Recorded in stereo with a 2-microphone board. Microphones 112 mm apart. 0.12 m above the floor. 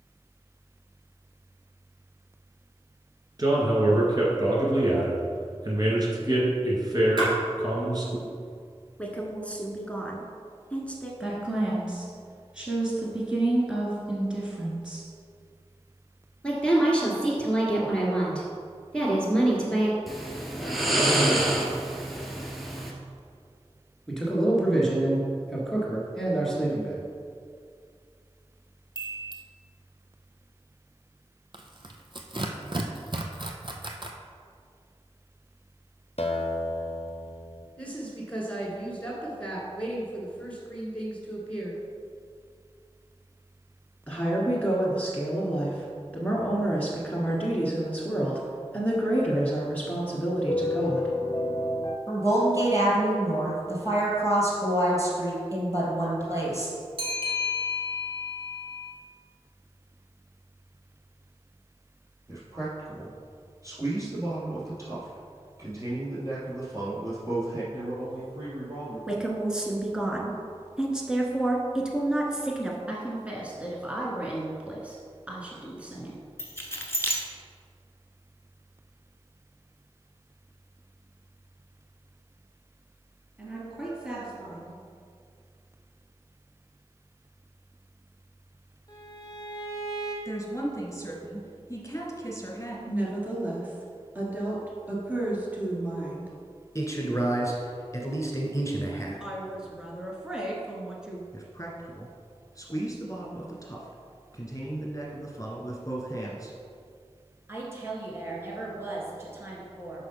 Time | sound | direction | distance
3.4 | a man speaking | 35° right (ahead or behind) | 1.7 m
7.2 | a splash | 45° right (ahead or behind) | 2.5 m
9.0 | a woman speaking | 10° left (ahead or behind) | 1.1 m
11.2 | a woman speaking | 5° right (ahead or behind) | 1.3 m
16.4 | a woman speaking | 10° left (ahead or behind) | 1.9 m
20.1 | snoring | centre (ahead or behind) | 1.2 m
24.1 | a man speaking | 5° left (ahead or behind) | 1.8 m
28.9 | a chime | 40° left (ahead or behind) | 1.0 m
31.5 | tearing paper | 45° right (ahead or behind) | 0.8 m
36.2 | a guitar | 60° left (ahead or behind) | 0.8 m
37.8 | a woman speaking | 10° left (ahead or behind) | 1.8 m
44.1 | a woman speaking | 15° left (ahead or behind) | 1.2 m
50.5 | a piano | 35° left (ahead or behind) | 0.9 m
52.1 | a woman speaking | 30° right (ahead or behind) | 2.5 m
57.0 | a bell | 50° right (ahead or behind) | 1.0 m
62.3 | a man speaking | 30° right (ahead or behind) | 2.5 m
67.7 | a man speaking | 45° right (ahead or behind) | 2.5 m
69.1 | a woman speaking | 5° right (ahead or behind) | 1.1 m
72.9 | a woman speaking | 10° right (ahead or behind) | 1.4 m
76.4 | keys jangling | 20° left (ahead or behind) | 1.1 m
83.4 | a woman speaking | 5° right (ahead or behind) | 2.5 m
88.9 | a violin | 35° left (ahead or behind) | 1.5 m
90.2 | a woman speaking | 25° left (ahead or behind) | 1.4 m
92.9 | a woman speaking | 15° right (ahead or behind) | 1.9 m
96.8 | a man speaking | 30° left (ahead or behind) | 1.2 m
99.2 | a woman speaking | 5° right (ahead or behind) | 1.3 m
101.3 | a man speaking | 30° left (ahead or behind) | 1.6 m
107.5 | a woman speaking | 20° right (ahead or behind) | 1.8 m